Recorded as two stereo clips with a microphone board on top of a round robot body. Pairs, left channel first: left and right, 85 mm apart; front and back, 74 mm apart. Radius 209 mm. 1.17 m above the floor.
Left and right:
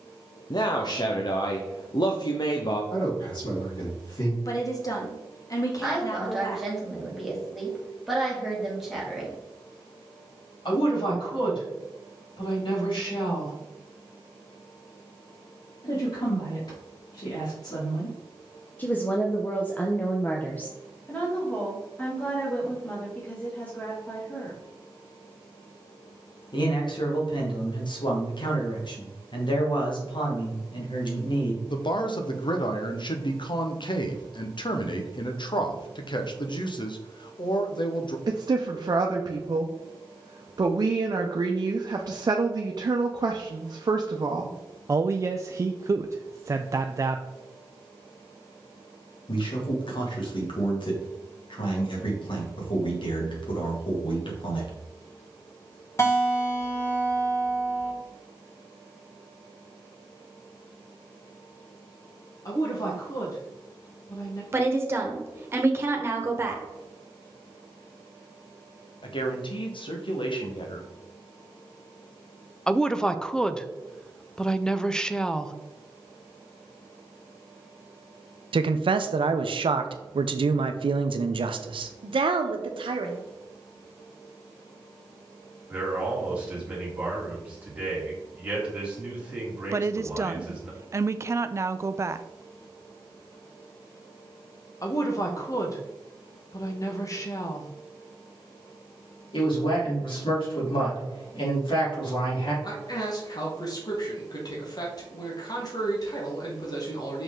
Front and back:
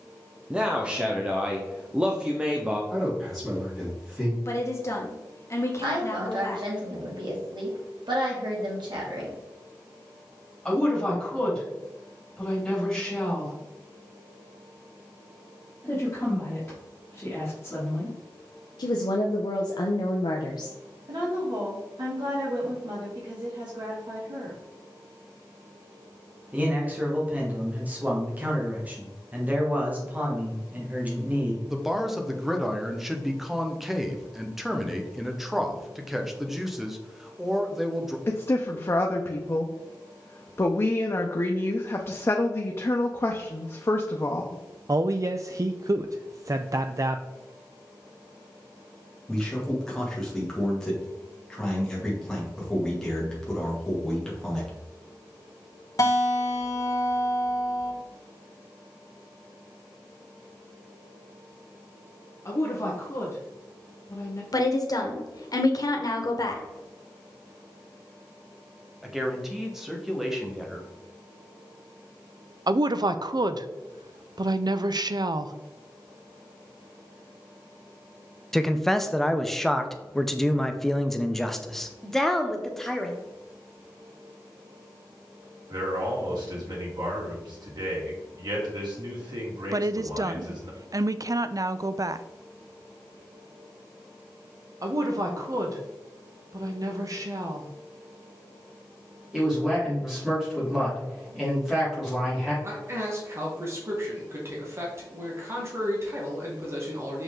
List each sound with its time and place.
0.5 s a man speaking: 105° left, 0.9 m
2.9 s a man speaking: 90° left, 3 m
4.5 s a woman speaking: 50° left, 1.8 m
5.8 s a woman speaking: 175° right, 2.5 m
10.7 s a woman speaking: 80° left, 3.5 m
15.8 s a woman speaking: 70° left, 2.5 m
18.8 s a woman speaking: 20° left, 0.6 m
21.1 s a woman speaking: 160° left, 2.5 m
26.5 s a man speaking: 110° left, 1.6 m
31.7 s a man speaking: 95° left, 1.1 m
38.3 s a woman speaking: 50° right, 0.7 m
44.9 s a man speaking: 140° right, 0.5 m
49.3 s a man speaking: 80° left, 2 m
56.0 s a guitar: 35° left, 2.0 m
62.5 s a woman speaking: 45° left, 1.4 m
64.5 s a woman speaking: 30° right, 1.3 m
69.0 s a woman speaking: 95° left, 1.2 m
72.7 s a woman speaking: 170° left, 0.6 m
78.5 s a man speaking: 85° right, 0.6 m
82.0 s a woman speaking: 85° right, 0.9 m
85.7 s a man speaking: 165° right, 2.5 m
89.7 s a woman speaking: 145° right, 0.5 m
94.8 s a woman speaking: 140° left, 0.9 m
99.3 s a man speaking: 95° left, 3.5 m
102.6 s a man speaking: 125° left, 1.5 m